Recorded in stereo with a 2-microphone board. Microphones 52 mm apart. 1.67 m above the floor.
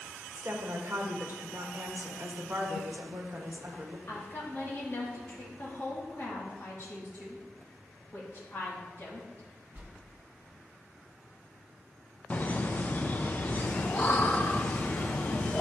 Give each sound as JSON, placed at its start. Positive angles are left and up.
{"t": 0.3, "sound": "a woman speaking", "side_deg": -50, "distance_m": 1.3}
{"t": 4.1, "sound": "a woman speaking", "side_deg": 50, "distance_m": 2.0}
{"t": 9.8, "sound": "a whoosh", "side_deg": -30, "distance_m": 1.0}
{"t": 12.3, "sound": "laughter", "side_deg": 30, "distance_m": 0.5}